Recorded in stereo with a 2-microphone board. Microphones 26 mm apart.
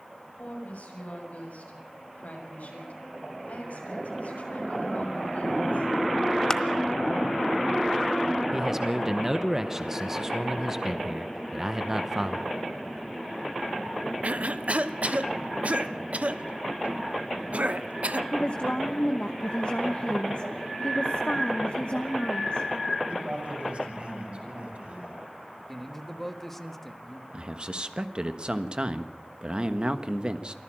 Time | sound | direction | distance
0.4 | a woman speaking | 75° left (ahead or behind) | 7 m
6.5 | crushing | 30° left (ahead or behind) | 1.3 m
8.5 | a man speaking | 15° right (ahead or behind) | 0.9 m
14.2 | a cough | 65° right (ahead or behind) | 1.0 m
18.3 | a woman speaking | 50° left (ahead or behind) | 0.9 m
23.1 | a man speaking | 55° right (ahead or behind) | 7.5 m
25.7 | a man speaking | 10° left (ahead or behind) | 1.5 m
27.3 | a man speaking | 40° right (ahead or behind) | 1.4 m